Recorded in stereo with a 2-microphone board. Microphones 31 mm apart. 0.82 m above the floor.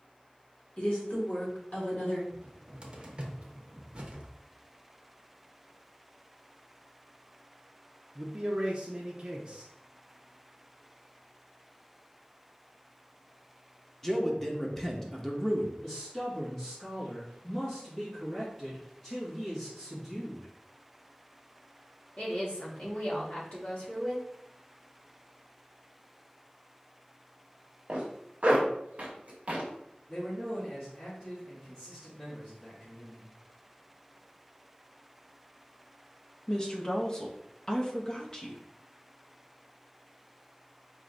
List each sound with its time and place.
0.8 s a woman speaking: 35° left (ahead or behind), 1.7 m; by 2.2 s 55° left (ahead or behind), 2 m
2.3 s a cupboard door: 35° right (ahead or behind), 0.7 m
8.2 s a man speaking: 25° right (ahead or behind), 0.6 m
14.0 s a man speaking: 15° left (ahead or behind), 0.7 m
15.8 s a man speaking: 20° left (ahead or behind), 1.4 m
22.2 s a woman speaking: 40° left (ahead or behind), 1.6 m
27.9 s a zipper: 40° right (ahead or behind), 1.1 m
30.1 s a man speaking: 30° left (ahead or behind), 2.0 m
36.5 s a woman speaking: 30° left (ahead or behind), 0.8 m